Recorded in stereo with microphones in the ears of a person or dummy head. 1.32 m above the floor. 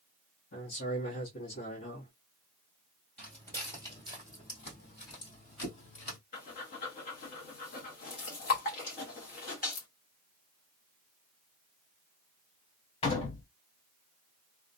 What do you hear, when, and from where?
0.5 s a man speaking: 55° left (ahead or behind), 1.1 m
3.2 s footsteps: 5° left (ahead or behind), 1.6 m; by 6.2 s 45° left (ahead or behind), 1.9 m
6.3 s breathing: 45° left (ahead or behind), 1.0 m
13.0 s a door slam: 30° left (ahead or behind), 0.9 m